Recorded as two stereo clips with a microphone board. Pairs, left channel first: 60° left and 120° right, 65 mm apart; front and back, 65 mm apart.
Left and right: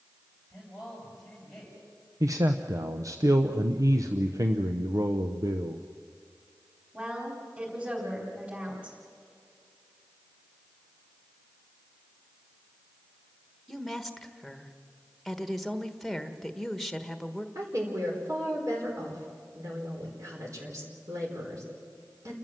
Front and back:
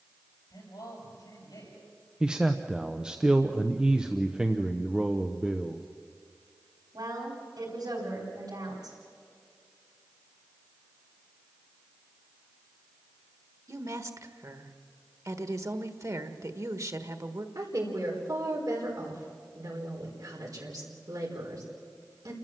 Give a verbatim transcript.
He sat down, still uneasily fingering the roll of bills. Well, it was over, no doubt. You masked her, and it is only fair that you should have a word. I think we are far better off knowing only cottagers, laborers, and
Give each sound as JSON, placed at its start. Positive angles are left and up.
{"t": 0.5, "sound": "a man speaking", "azimuth_deg": -25, "distance_m": 7.5}
{"t": 2.2, "sound": "a man speaking", "azimuth_deg": -105, "distance_m": 0.8}
{"t": 6.9, "sound": "a woman speaking", "azimuth_deg": 170, "distance_m": 4.5}
{"t": 13.7, "sound": "a woman speaking", "azimuth_deg": 150, "distance_m": 1.5}
{"t": 17.6, "sound": "a woman speaking", "azimuth_deg": -155, "distance_m": 4.0}